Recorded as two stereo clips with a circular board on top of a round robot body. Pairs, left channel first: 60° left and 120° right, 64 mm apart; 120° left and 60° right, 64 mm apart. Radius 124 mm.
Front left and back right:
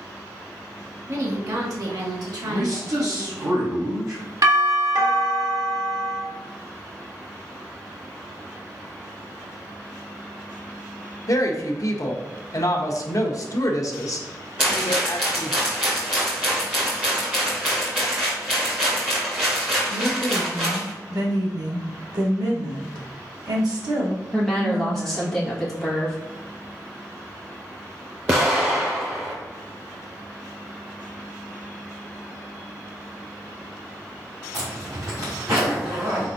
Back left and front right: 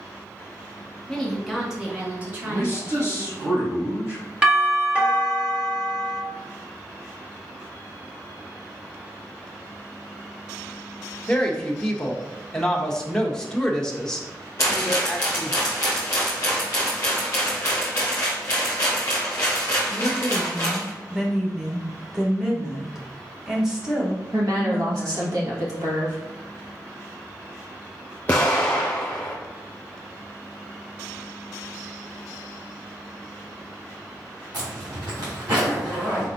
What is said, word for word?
Really, you've gone to the island to try Mister and Scrooge? Very few people, and almost no stewardesses, then evening, then midnight, and still her manner lost something of its verve.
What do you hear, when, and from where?
1.1 s a woman speaking: 160° right, 1.6 m; by 3.5 s 90° right, 2.0 m
2.5 s a man speaking: 95° right, 2 m
4.4 s a doorbell: 130° right, 1.5 m
11.3 s a woman speaking: 40° left, 0.9 m
14.6 s a rattle: 170° left, 0.7 m
19.9 s a woman speaking: 140° right, 1.3 m
24.3 s a woman speaking: 30° right, 1.7 m
28.3 s an explosion: 175° right, 0.7 m
34.5 s a zipper: 85° right, 1.4 m